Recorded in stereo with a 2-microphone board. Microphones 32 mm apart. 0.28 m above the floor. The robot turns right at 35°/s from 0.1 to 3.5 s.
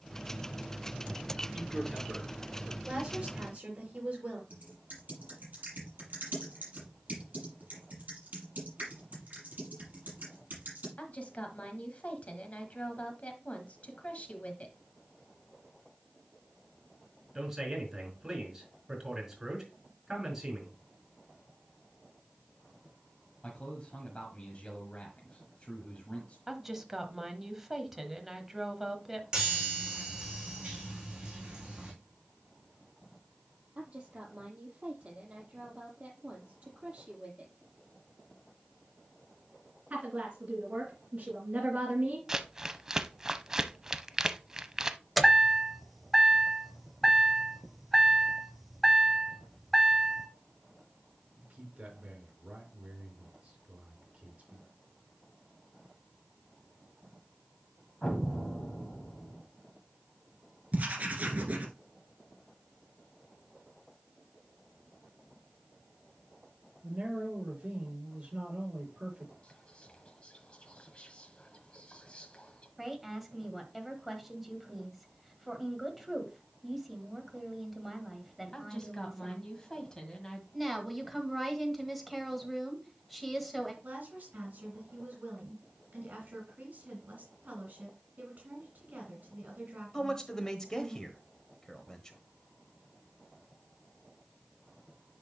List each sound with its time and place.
1.5 s a man speaking: 10° left (ahead or behind), 4 m; by 2.8 s 50° left (ahead or behind), 4 m
2.9 s a woman speaking: 25° right (ahead or behind), 6 m; by 4.4 s 50° right (ahead or behind), 6 m
4.5 s typing on a keyboard: 60° right (ahead or behind), 6 m
11.0 s a woman speaking: 45° left (ahead or behind), 1.4 m
17.4 s a man speaking: 15° right (ahead or behind), 4 m
23.4 s a man speaking: 35° left (ahead or behind), 1.4 m
26.5 s a woman speaking: 10° right (ahead or behind), 1.2 m
29.3 s a chime: 30° right (ahead or behind), 4 m
33.8 s a woman speaking: 40° right (ahead or behind), 6 m
39.9 s a woman speaking: 45° right (ahead or behind), 3 m
42.3 s crumpling: 15° right (ahead or behind), 0.5 m
45.2 s a chime: 5° right (ahead or behind), 0.6 m
51.4 s a man speaking: 50° right (ahead or behind), 5 m
58.0 s an explosion: 45° left (ahead or behind), 2 m
60.7 s writing: 55° right (ahead or behind), 1.9 m
66.8 s a man speaking: 30° right (ahead or behind), 5 m
69.4 s whispering: 35° left (ahead or behind), 1.5 m
72.8 s a woman speaking: 5° right (ahead or behind), 1.6 m
78.5 s a woman speaking: 15° left (ahead or behind), 1.9 m
80.5 s a woman speaking: 5° left (ahead or behind), 1.5 m
83.8 s a woman speaking: 65° right (ahead or behind), 2.5 m
89.9 s a man speaking: 20° left (ahead or behind), 1.1 m